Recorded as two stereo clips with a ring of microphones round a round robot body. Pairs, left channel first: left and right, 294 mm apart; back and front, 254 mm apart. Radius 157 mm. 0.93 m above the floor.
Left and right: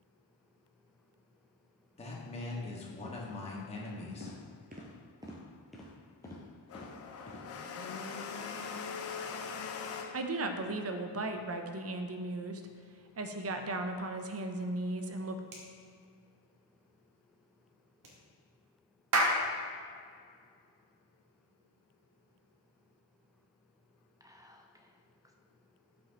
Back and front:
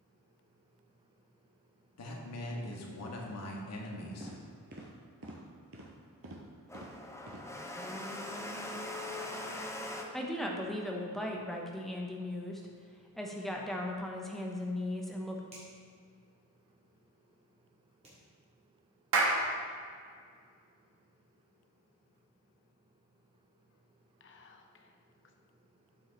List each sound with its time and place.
2.0 s a man speaking: 160° left, 1.7 m
4.2 s footsteps: 60° right, 1.1 m; by 7.5 s 25° left, 1.9 m
6.7 s a blender: 105° left, 1.0 m
10.1 s a woman speaking: 90° right, 0.7 m
15.5 s a finger snap: 70° right, 1.7 m
19.1 s a clap: 45° right, 1.1 m
24.2 s whispering: 165° right, 0.9 m